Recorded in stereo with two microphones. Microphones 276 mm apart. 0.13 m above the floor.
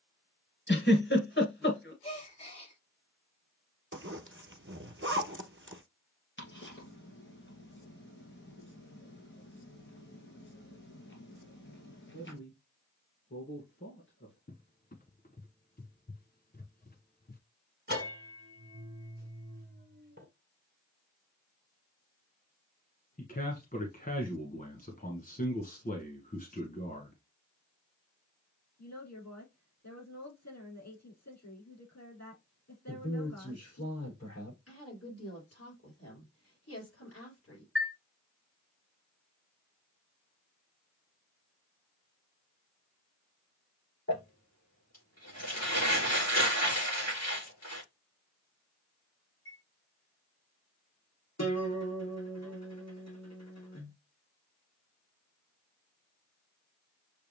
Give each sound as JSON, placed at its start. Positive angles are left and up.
{"t": 0.7, "sound": "a giggle", "side_deg": 45, "distance_m": 1.6}
{"t": 2.0, "sound": "a gasp", "side_deg": 20, "distance_m": 2.0}
{"t": 3.9, "sound": "a zipper", "side_deg": -45, "distance_m": 0.8}
{"t": 6.4, "sound": "ticking", "side_deg": 40, "distance_m": 2.5}
{"t": 12.1, "sound": "a man speaking", "side_deg": 45, "distance_m": 2.0}
{"t": 14.5, "sound": "a cupboard door", "side_deg": 35, "distance_m": 0.7}
{"t": 17.9, "sound": "a bell", "side_deg": -35, "distance_m": 1.1}
{"t": 23.2, "sound": "a man speaking", "side_deg": 30, "distance_m": 1.2}
{"t": 28.8, "sound": "a woman speaking", "side_deg": 70, "distance_m": 4.5}
{"t": 32.9, "sound": "a man speaking", "side_deg": 60, "distance_m": 4.5}
{"t": 34.7, "sound": "a woman speaking", "side_deg": 55, "distance_m": 3.5}
{"t": 37.8, "sound": "a chime", "side_deg": -45, "distance_m": 0.8}
{"t": 44.1, "sound": "crumpling", "side_deg": 60, "distance_m": 5.0}
{"t": 49.5, "sound": "a chime", "side_deg": 50, "distance_m": 3.5}
{"t": 51.4, "sound": "a guitar", "side_deg": 65, "distance_m": 3.5}